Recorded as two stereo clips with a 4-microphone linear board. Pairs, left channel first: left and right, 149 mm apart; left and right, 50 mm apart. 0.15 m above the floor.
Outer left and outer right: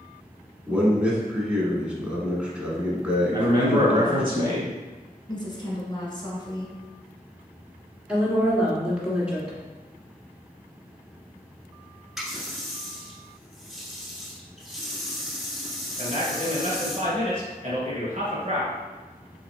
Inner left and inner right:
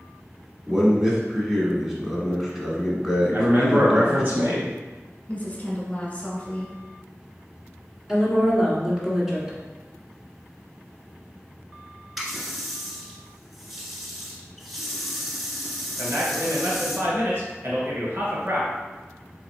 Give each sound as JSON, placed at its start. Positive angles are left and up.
{"t": 0.7, "sound": "a man speaking", "side_deg": -10, "distance_m": 1.2}
{"t": 3.3, "sound": "a man speaking", "side_deg": -35, "distance_m": 1.5}
{"t": 5.3, "sound": "a woman speaking", "side_deg": 30, "distance_m": 1.2}
{"t": 8.1, "sound": "a woman speaking", "side_deg": -10, "distance_m": 1.7}
{"t": 12.2, "sound": "a running tap", "side_deg": -5, "distance_m": 1.1}
{"t": 16.0, "sound": "a man speaking", "side_deg": -50, "distance_m": 1.9}